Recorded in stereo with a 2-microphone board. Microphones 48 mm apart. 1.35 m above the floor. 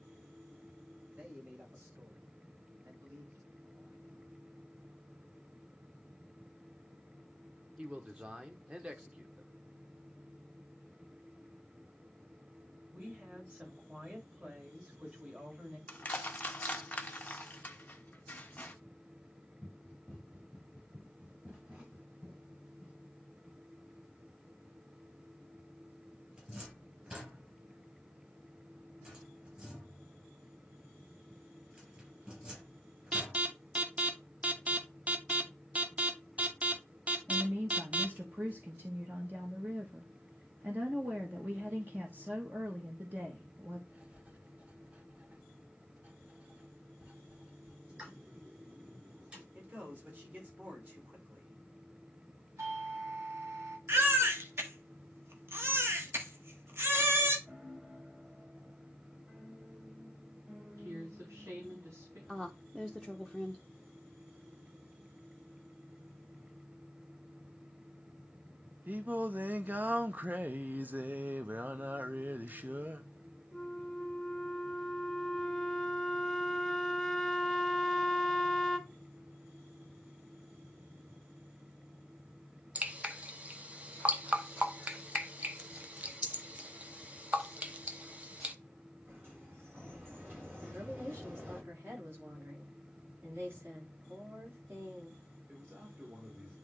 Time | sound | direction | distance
1.1 | a man speaking | 35° right (ahead or behind) | 2 m
7.8 | a man speaking | 20° right (ahead or behind) | 1.2 m
12.9 | a woman speaking | 30° right (ahead or behind) | 3 m
15.9 | crushing | 30° left (ahead or behind) | 1.1 m
19.6 | running footsteps | 30° right (ahead or behind) | 3 m
26.4 | a cupboard door | 20° right (ahead or behind) | 3.5 m
33.1 | an alarm | 25° right (ahead or behind) | 0.9 m
37.3 | a woman speaking | 40° right (ahead or behind) | 1.2 m
43.9 | writing | 35° right (ahead or behind) | 2.5 m
47.9 | a pop | 25° right (ahead or behind) | 5 m
49.5 | a man speaking | 40° right (ahead or behind) | 2.5 m
52.6 | a doorbell | 65° right (ahead or behind) | 3 m
53.9 | a baby crying | 55° right (ahead or behind) | 1.3 m
57.5 | a piano | 25° right (ahead or behind) | 2.5 m
60.8 | a woman speaking | 75° right (ahead or behind) | 3.5 m
62.3 | a woman speaking | 5° right (ahead or behind) | 0.8 m
68.9 | singing | 40° right (ahead or behind) | 0.6 m
73.5 | a flute | 10° left (ahead or behind) | 0.8 m
82.8 | dripping | 30° right (ahead or behind) | 0.8 m
89.1 | a sliding door | 45° right (ahead or behind) | 5 m
90.6 | a woman speaking | 50° right (ahead or behind) | 3 m
95.5 | a man speaking | 40° right (ahead or behind) | 3 m